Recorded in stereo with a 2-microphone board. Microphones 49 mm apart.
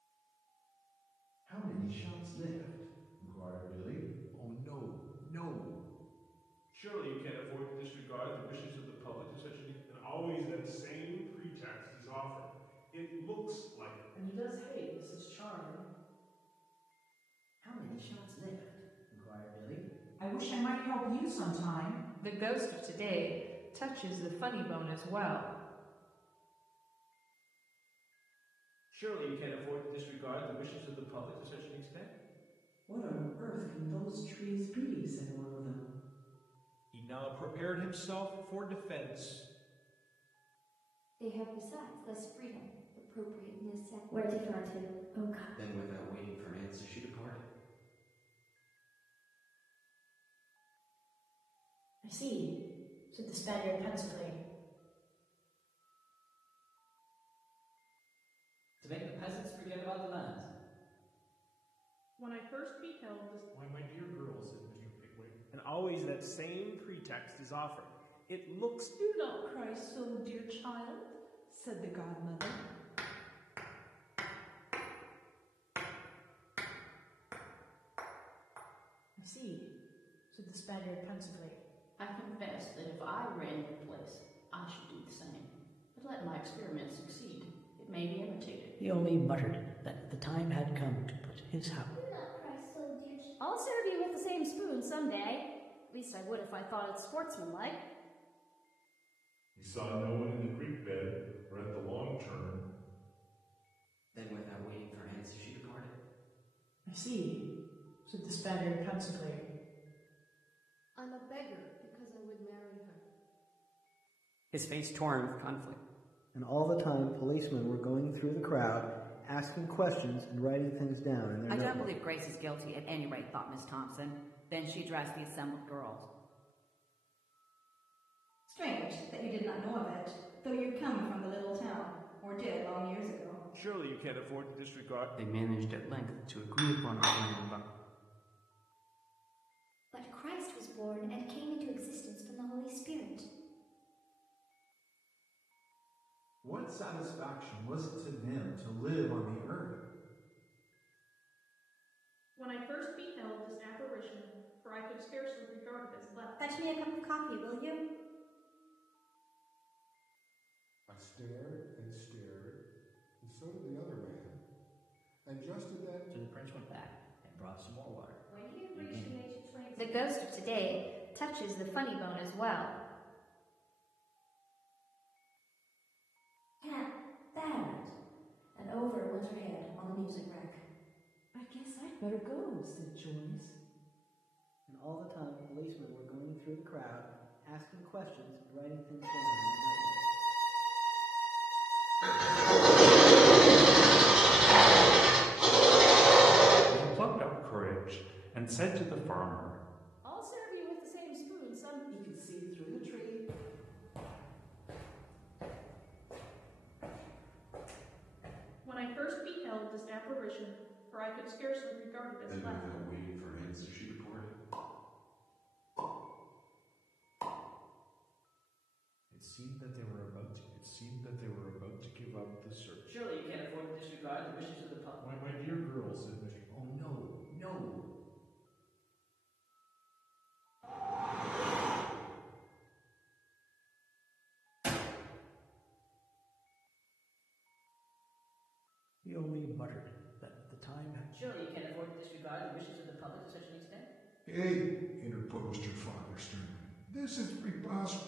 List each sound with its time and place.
1.5 s a man speaking: 10° left (ahead or behind), 3.5 m
4.3 s a man speaking: 55° left (ahead or behind), 1.0 m
6.7 s a man speaking: 45° left (ahead or behind), 2 m
9.9 s a man speaking: 45° left (ahead or behind), 3.5 m
14.2 s a woman speaking: 75° left (ahead or behind), 1.8 m
17.6 s a man speaking: 60° right (ahead or behind), 2.5 m
20.2 s a woman speaking: 80° left, 2 m
22.2 s a woman speaking: 45° right (ahead or behind), 1.0 m
28.9 s a man speaking: 75° right (ahead or behind), 1.4 m
32.9 s a woman speaking: centre (ahead or behind), 3 m
36.9 s a man speaking: 15° right (ahead or behind), 1.0 m
41.2 s a woman speaking: 20° right (ahead or behind), 1.9 m
44.1 s a woman speaking: 30° right (ahead or behind), 1.5 m
45.6 s a man speaking: 20° left (ahead or behind), 1.0 m
52.0 s a woman speaking: 75° right (ahead or behind), 2.0 m
58.8 s a man speaking: 45° right (ahead or behind), 2.5 m
62.2 s a woman speaking: 25° right (ahead or behind), 0.7 m
63.5 s a man speaking: 45° left (ahead or behind), 1.7 m
65.5 s a man speaking: 65° left (ahead or behind), 0.6 m
69.0 s a woman speaking: 25° right (ahead or behind), 1.3 m
72.4 s hammering: 55° right (ahead or behind), 1.2 m
79.2 s a woman speaking: 80° left, 1.1 m
82.0 s a woman speaking: 25° left (ahead or behind), 1.1 m
88.8 s a man speaking: 10° left (ahead or behind), 0.8 m
92.0 s a woman speaking: 85° left, 2 m
93.4 s a woman speaking: 45° left (ahead or behind), 0.6 m
99.6 s a man speaking: 45° right (ahead or behind), 2.5 m
104.1 s a man speaking: 45° left (ahead or behind), 2 m
106.9 s a woman speaking: 65° right (ahead or behind), 1.7 m
111.0 s a woman speaking: 35° left (ahead or behind), 1.2 m
114.5 s a man speaking: 50° right (ahead or behind), 0.5 m
116.3 s a man speaking: 65° left (ahead or behind), 0.6 m
121.5 s a woman speaking: 45° right (ahead or behind), 0.6 m
128.5 s a woman speaking: 15° right (ahead or behind), 1.9 m
133.6 s a man speaking: 60° right (ahead or behind), 0.6 m
135.2 s a man speaking: 5° left (ahead or behind), 0.7 m
136.6 s dishes clattering: 65° right (ahead or behind), 0.9 m
139.9 s a woman speaking: 5° right (ahead or behind), 1.4 m
146.4 s a man speaking: 70° right (ahead or behind), 1.4 m
152.4 s a woman speaking: 5° right (ahead or behind), 1.5 m
156.4 s a woman speaking: 70° right (ahead or behind), 1.2 m
160.9 s a man speaking: 70° right (ahead or behind), 1.6 m
166.1 s a man speaking: 45° right (ahead or behind), 1.2 m
168.3 s a man speaking: 45° left (ahead or behind), 3 m
169.8 s a woman speaking: 40° left (ahead or behind), 0.9 m
176.6 s a woman speaking: 75° left (ahead or behind), 2.5 m
181.3 s a woman speaking: 40° left (ahead or behind), 0.8 m
184.7 s a man speaking: 55° right (ahead or behind), 1.0 m
189.0 s a violin: 80° left, 1.7 m
192.0 s a drill: 15° right (ahead or behind), 2 m
196.7 s a man speaking: 5° left (ahead or behind), 1.0 m
200.0 s a woman speaking: 75° right (ahead or behind), 1.1 m
201.9 s a woman speaking: 15° left (ahead or behind), 2 m
203.3 s footsteps: 20° right (ahead or behind), 2.5 m; by 208.4 s 60° left (ahead or behind), 6 m
208.7 s a woman speaking: 15° right (ahead or behind), 1.7 m
212.3 s a man speaking: 70° left (ahead or behind), 2.0 m
214.5 s a pop: 80° left, 1.8 m
219.1 s a man speaking: 85° right, 1.1 m
220.5 s a man speaking: 35° right (ahead or behind), 1.0 m
222.9 s a man speaking: 55° right (ahead or behind), 3 m
225.0 s a man speaking: 75° left (ahead or behind), 1.0 m
226.5 s a man speaking: 70° left (ahead or behind), 2 m
230.6 s a whoosh: 25° right (ahead or behind), 0.8 m
234.6 s a gunshot: 35° right (ahead or behind), 1.7 m
239.1 s a man speaking: 55° left (ahead or behind), 0.8 m
241.1 s a man speaking: 65° right (ahead or behind), 1.7 m
244.3 s a man speaking: 10° right (ahead or behind), 1.3 m